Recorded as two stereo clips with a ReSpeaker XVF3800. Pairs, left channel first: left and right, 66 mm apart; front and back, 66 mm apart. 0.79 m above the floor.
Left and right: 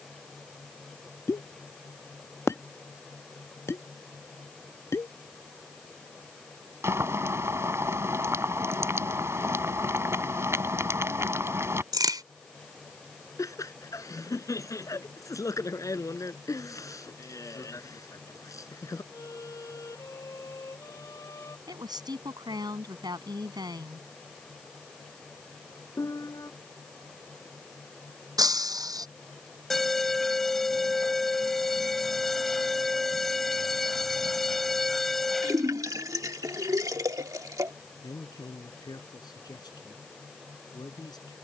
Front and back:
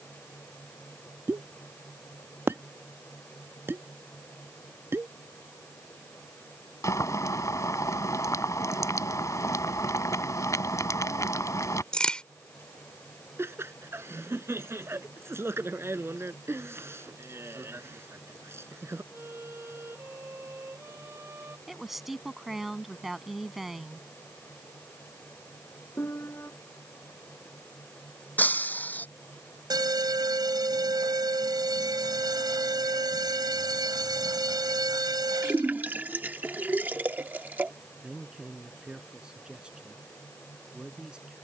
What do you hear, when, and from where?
1.3 s a pop: 130° left
6.8 s boiling: 40° right
11.9 s a crack: 80° right
13.4 s laughter: 125° left
19.1 s a violin: 125° left
21.7 s a woman speaking: 95° right
26.0 s a piano: 55° left
28.4 s breaking glass: 65° right
29.7 s an alarm: 175° left
35.4 s a splash: 120° right
38.0 s a man speaking: 100° left